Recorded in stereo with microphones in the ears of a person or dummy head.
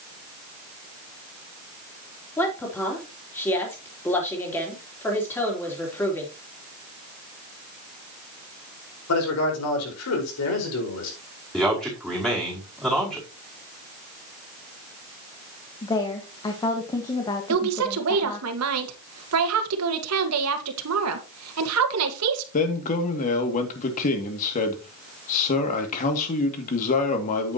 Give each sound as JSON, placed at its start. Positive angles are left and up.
{"t": 2.4, "sound": "a woman speaking", "side_deg": 10, "distance_m": 3.0}
{"t": 9.1, "sound": "a man speaking", "side_deg": 85, "distance_m": 4.5}
{"t": 11.5, "sound": "a man speaking", "side_deg": 5, "distance_m": 5.0}
{"t": 15.8, "sound": "a woman speaking", "side_deg": 25, "distance_m": 1.6}
{"t": 17.5, "sound": "a woman speaking", "side_deg": -90, "distance_m": 1.7}
{"t": 22.5, "sound": "a man speaking", "side_deg": 40, "distance_m": 2.5}